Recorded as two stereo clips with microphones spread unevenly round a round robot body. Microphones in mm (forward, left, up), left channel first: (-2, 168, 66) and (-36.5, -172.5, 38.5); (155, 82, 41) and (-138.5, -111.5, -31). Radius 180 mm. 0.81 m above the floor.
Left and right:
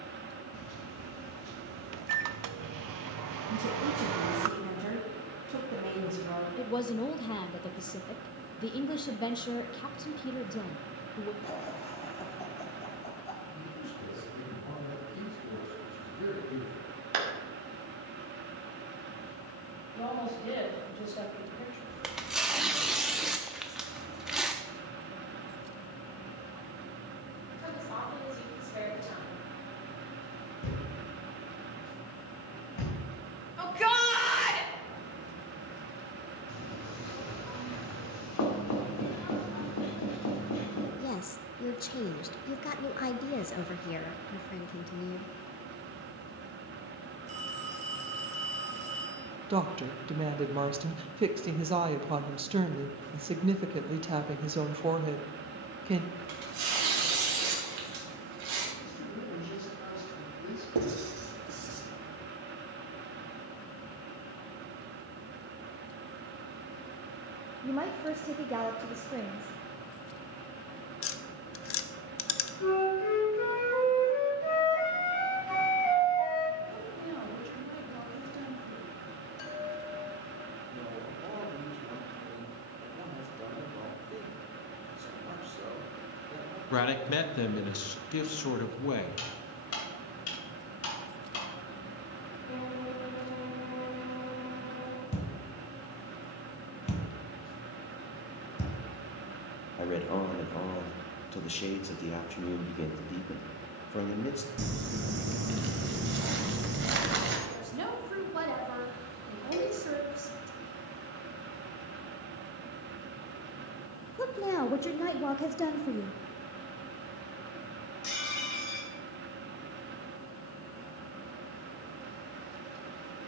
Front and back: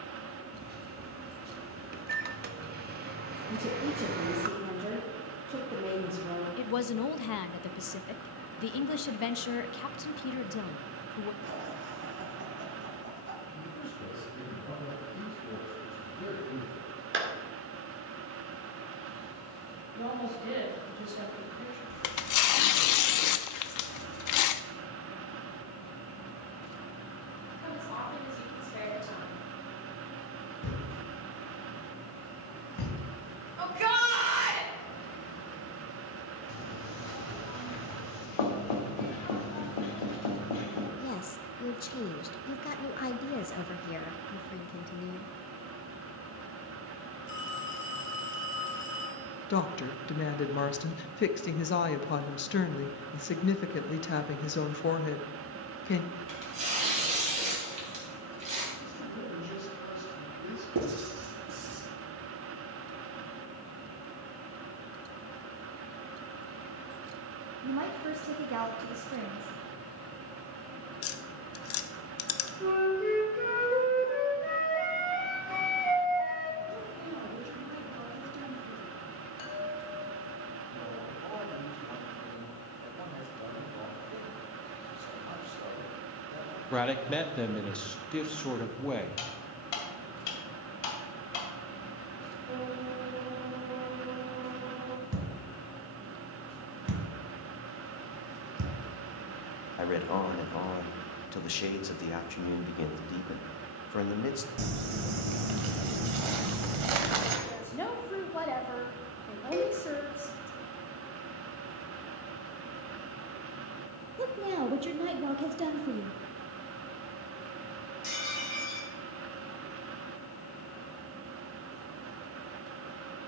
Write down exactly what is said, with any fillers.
Into each of these he entered, took the maiden's robe. It was an old hag at the Pacific, the English adventurer Captain Peter Dillon, who would... You almost did. You just have to get the picture. Come as often as you can spare the time. Oh, God! Yes, you've changed. You've got new ideas over here, her friend continued. Doctor, demanded Marston, fixing his eye upon him sternly and significantly tapping his own forehead. Can... You might first take a gallop to the springs. Braddock met them in a stiff sort of way. I read on and on till the shades of the afternoon began to deepen, for in the midst... There's no fruit whatever, and only serves... Look now what your night walk has done for you.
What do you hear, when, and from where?
0.5 s a microwave: 95° right, 0.7 m
3.5 s a woman speaking: 80° right, 1.6 m
6.6 s a woman speaking: 5° left, 0.6 m
11.4 s laughter: 160° left, 1.7 m
13.5 s a man speaking: 85° left, 5 m
17.1 s a clap: 95° right, 2.0 m
19.9 s a woman speaking: 155° left, 4.5 m
21.9 s tearing paper: 5° right, 0.6 m
27.6 s a woman speaking: 90° left, 3.5 m
30.6 s a thud: 80° left, 3.5 m
33.6 s a shout: 175° left, 2.5 m
36.5 s knocking: 40° left, 1.8 m
41.0 s a woman speaking: 85° left, 0.6 m
47.3 s a phone ringing: 25° right, 2 m
49.5 s a woman speaking: 30° right, 0.6 m
56.1 s tearing paper: 75° right, 3 m
58.8 s a man speaking: 90° left, 5 m
60.8 s writing: 100° right, 3.5 m
67.6 s a woman speaking: 175° right, 0.8 m
71.0 s tapping: 70° left, 0.6 m
72.6 s a flute: 120° left, 3 m
76.7 s a woman speaking: 105° right, 2 m
79.4 s a chime: 65° left, 1.2 m
80.7 s a man speaking: 165° right, 2 m
86.7 s a man speaking: 125° left, 0.9 m
89.2 s cutlery clinking: 35° left, 2.5 m
92.5 s a violin: 140° left, 1.7 m
95.1 s a thud: 155° left, 1.5 m
99.8 s a man speaking: 10° left, 1.0 m
104.6 s crumpling: 155° right, 1.5 m
107.5 s a woman speaking: 55° right, 1.6 m
109.5 s a cowbell: 125° left, 1.3 m
114.2 s a woman speaking: 165° left, 0.7 m
118.0 s dishes clattering: 100° left, 5.5 m